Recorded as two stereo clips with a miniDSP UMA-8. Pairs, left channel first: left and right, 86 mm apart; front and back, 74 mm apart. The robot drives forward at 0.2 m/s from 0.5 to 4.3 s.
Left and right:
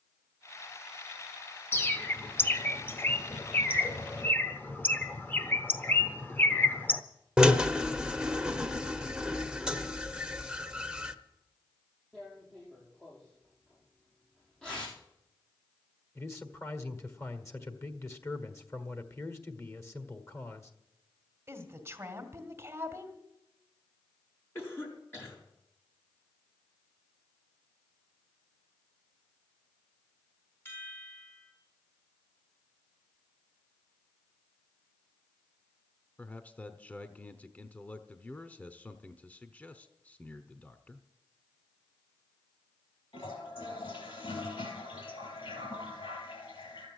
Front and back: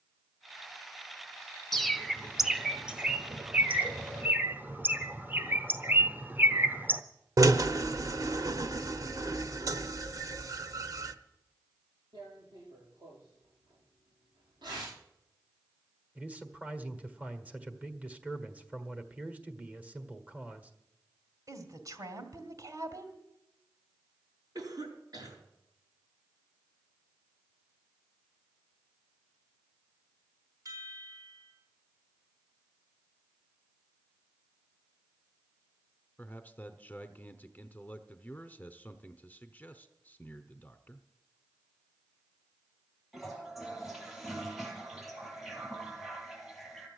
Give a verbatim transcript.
Tearing paper, close. It is surprising to find such a big disturbance from what appears to be a simple cause. Is the tramp in the cabin? Perhaps that gigantic intellect of yours has something to suggest, sneered the doctor.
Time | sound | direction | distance
1.7 | a bird | 80° left | 0.9 m
7.4 | a drill | 170° right | 0.8 m
12.1 | tearing paper | 170° left | 9.5 m
16.1 | a man speaking | 120° left | 1.5 m
21.5 | a woman speaking | 150° right | 1.9 m
24.6 | a cough | 150° left | 5.5 m
30.6 | a chime | 150° left | 5 m
36.2 | a man speaking | 40° left | 0.9 m
43.1 | a toilet flushing | 95° left | 3 m